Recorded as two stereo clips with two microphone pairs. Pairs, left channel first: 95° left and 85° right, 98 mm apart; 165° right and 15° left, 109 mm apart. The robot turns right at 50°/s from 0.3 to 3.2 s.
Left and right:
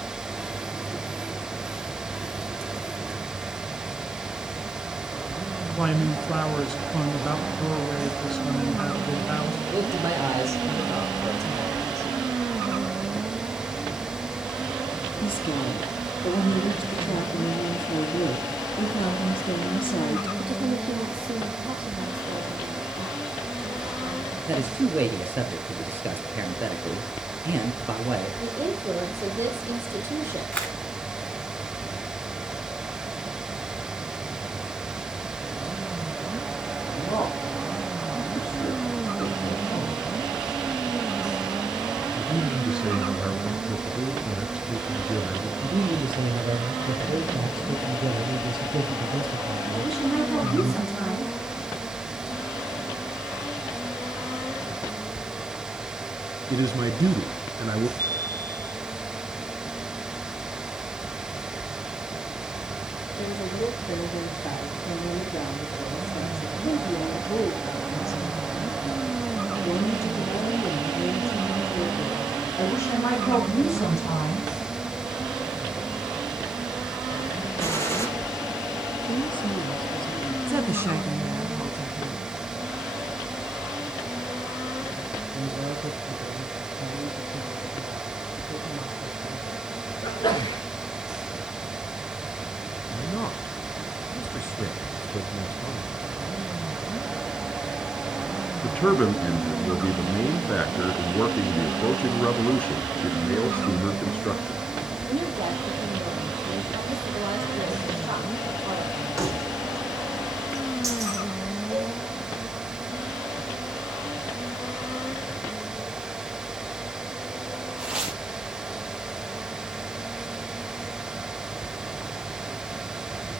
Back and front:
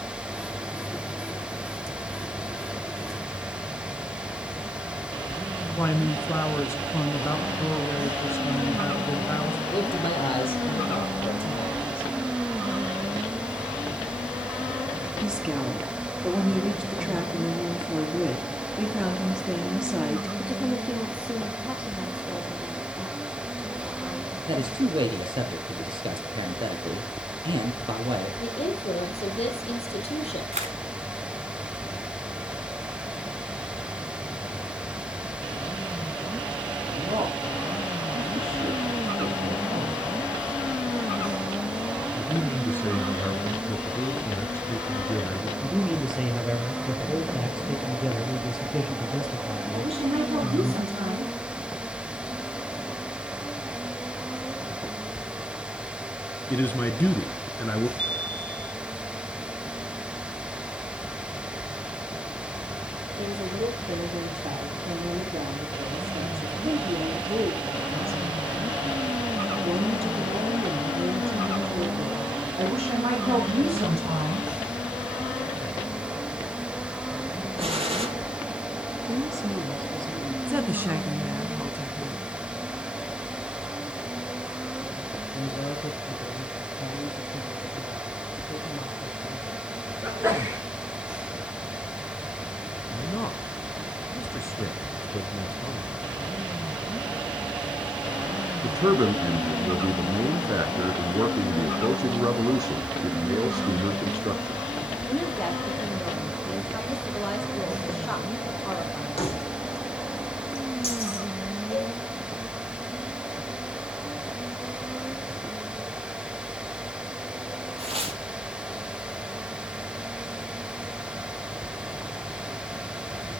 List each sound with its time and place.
5.8 s a man speaking: 165° left, 1.2 m
9.7 s a man speaking: 140° right, 4 m
15.2 s a woman speaking: 95° left, 3 m
20.4 s a woman speaking: 65° right, 4.5 m
24.5 s a man speaking: 20° right, 3 m
28.4 s a woman speaking: 150° right, 4 m
30.5 s a camera shutter: 15° left, 2.5 m
36.8 s a man speaking: 35° left, 9 m
42.1 s a man speaking: 155° right, 1.5 m
45.6 s a man speaking: 70° right, 2.5 m
49.7 s a woman speaking: 5° left, 4 m
56.5 s a man speaking: 105° right, 1.3 m
58.0 s a chime: 100° right, 0.9 m
63.2 s a woman speaking: 40° left, 8.5 m
66.6 s a woman speaking: 40° left, 4 m
72.6 s a woman speaking: 35° left, 6.5 m
77.6 s a gunshot: 35° left, 4.5 m
79.1 s a woman speaking: 70° left, 2.5 m
80.5 s a woman speaking: 45° right, 1.4 m
85.3 s a man speaking: 115° right, 4 m
90.0 s a sneeze: 75° left, 2 m
92.9 s a man speaking: 145° left, 1.4 m
98.6 s a man speaking: 30° left, 1.3 m
105.1 s a woman speaking: 85° right, 3.5 m
109.2 s keys jangling: 140° right, 5.5 m
111.7 s a cowbell: 150° right, 7 m
117.8 s tearing paper: 5° right, 4 m